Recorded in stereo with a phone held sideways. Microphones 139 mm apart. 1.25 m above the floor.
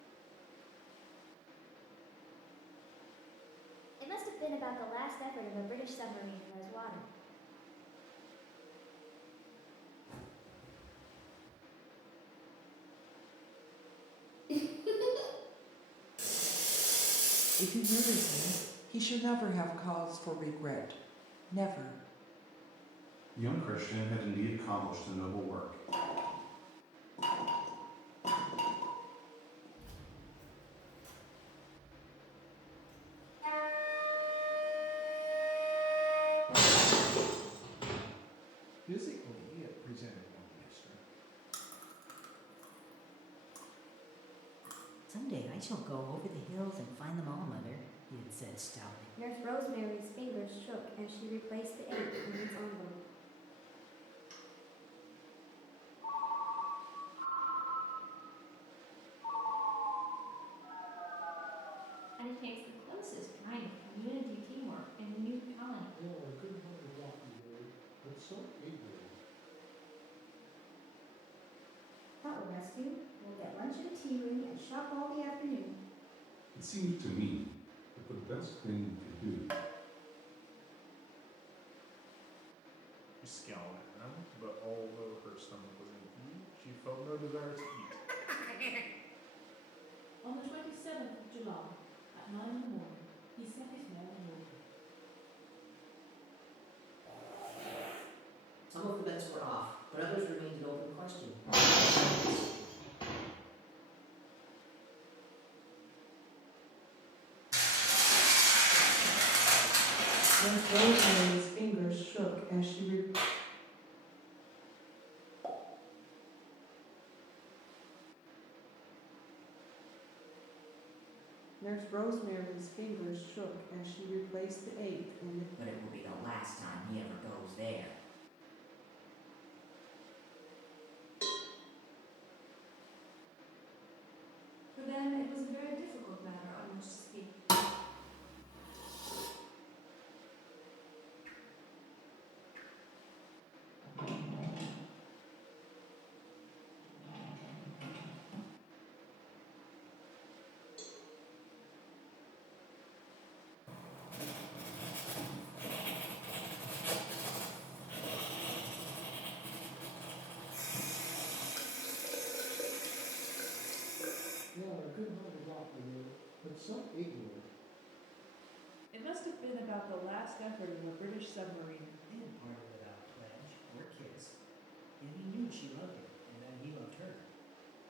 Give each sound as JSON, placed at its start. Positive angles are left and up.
{"t": 4.0, "sound": "a woman speaking", "side_deg": 25, "distance_m": 0.6}
{"t": 10.1, "sound": "a bird", "side_deg": -15, "distance_m": 1.1}
{"t": 14.5, "sound": "a giggle", "side_deg": -40, "distance_m": 1.7}
{"t": 16.2, "sound": "crushing", "side_deg": -65, "distance_m": 1.8}
{"t": 17.6, "sound": "a woman speaking", "side_deg": 25, "distance_m": 0.6}
{"t": 23.4, "sound": "a man speaking", "side_deg": 15, "distance_m": 1.7}
{"t": 25.9, "sound": "knocking", "side_deg": 55, "distance_m": 0.8}
{"t": 29.8, "sound": "keys jangling", "side_deg": -65, "distance_m": 1.0}
{"t": 33.4, "sound": "a flute", "side_deg": 70, "distance_m": 1.3}
{"t": 36.5, "sound": "breaking glass", "side_deg": 35, "distance_m": 0.7}
{"t": 38.9, "sound": "a man speaking", "side_deg": 10, "distance_m": 0.8}
{"t": 41.5, "sound": "chewing", "side_deg": 25, "distance_m": 0.6}
{"t": 45.1, "sound": "a man speaking", "side_deg": 0, "distance_m": 0.8}
{"t": 49.2, "sound": "a woman speaking", "side_deg": -10, "distance_m": 0.8}
{"t": 51.9, "sound": "throat clearing", "side_deg": -70, "distance_m": 1.4}
{"t": 56.0, "sound": "a ringtone", "side_deg": 40, "distance_m": 0.9}
{"t": 62.2, "sound": "a woman speaking", "side_deg": -45, "distance_m": 1.2}
{"t": 66.0, "sound": "a man speaking", "side_deg": -25, "distance_m": 1.4}
{"t": 72.2, "sound": "a woman speaking", "side_deg": -25, "distance_m": 2.0}
{"t": 76.5, "sound": "a man speaking", "side_deg": -20, "distance_m": 1.8}
{"t": 79.5, "sound": "tapping", "side_deg": -10, "distance_m": 0.6}
{"t": 83.2, "sound": "a man speaking", "side_deg": -5, "distance_m": 0.8}
{"t": 87.6, "sound": "laughter", "side_deg": 10, "distance_m": 0.7}
{"t": 90.2, "sound": "a woman speaking", "side_deg": -30, "distance_m": 1.4}
{"t": 97.0, "sound": "a zipper", "side_deg": -45, "distance_m": 2.5}
{"t": 98.7, "sound": "a man speaking", "side_deg": -50, "distance_m": 1.8}
{"t": 101.5, "sound": "breaking glass", "side_deg": 35, "distance_m": 0.9}
{"t": 107.5, "sound": "dishes clattering", "side_deg": -25, "distance_m": 1.2}
{"t": 110.4, "sound": "a woman speaking", "side_deg": -5, "distance_m": 1.9}
{"t": 113.1, "sound": "a clap", "side_deg": -45, "distance_m": 1.0}
{"t": 115.4, "sound": "a pop", "side_deg": -5, "distance_m": 1.3}
{"t": 121.6, "sound": "a woman speaking", "side_deg": 25, "distance_m": 0.9}
{"t": 125.6, "sound": "a man speaking", "side_deg": -75, "distance_m": 1.0}
{"t": 131.2, "sound": "a cowbell", "side_deg": 15, "distance_m": 0.8}
{"t": 134.8, "sound": "a woman speaking", "side_deg": -35, "distance_m": 2.5}
{"t": 137.5, "sound": "a thud", "side_deg": 25, "distance_m": 0.5}
{"t": 141.2, "sound": "a whoosh", "side_deg": 75, "distance_m": 1.0}
{"t": 143.8, "sound": "a drawer", "side_deg": 65, "distance_m": 1.1}
{"t": 150.8, "sound": "a cowbell", "side_deg": 40, "distance_m": 0.7}
{"t": 153.7, "sound": "writing", "side_deg": 15, "distance_m": 0.6}
{"t": 160.5, "sound": "a running tap", "side_deg": 25, "distance_m": 0.5}
{"t": 164.5, "sound": "a man speaking", "side_deg": -45, "distance_m": 1.3}
{"t": 168.9, "sound": "a woman speaking", "side_deg": -60, "distance_m": 0.7}
{"t": 172.1, "sound": "a man speaking", "side_deg": -65, "distance_m": 0.9}